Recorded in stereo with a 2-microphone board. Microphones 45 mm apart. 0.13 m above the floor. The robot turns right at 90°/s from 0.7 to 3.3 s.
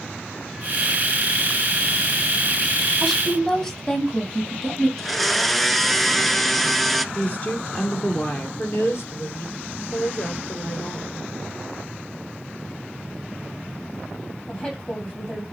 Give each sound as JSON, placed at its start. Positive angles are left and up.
{"t": 3.0, "sound": "a woman speaking", "side_deg": -10, "distance_m": 3.5}
{"t": 5.0, "sound": "a blender", "side_deg": 0, "distance_m": 0.8}
{"t": 7.2, "sound": "a woman speaking", "side_deg": 35, "distance_m": 3.5}
{"t": 8.6, "sound": "a woman speaking", "side_deg": 65, "distance_m": 3.5}
{"t": 14.5, "sound": "a woman speaking", "side_deg": 25, "distance_m": 5.5}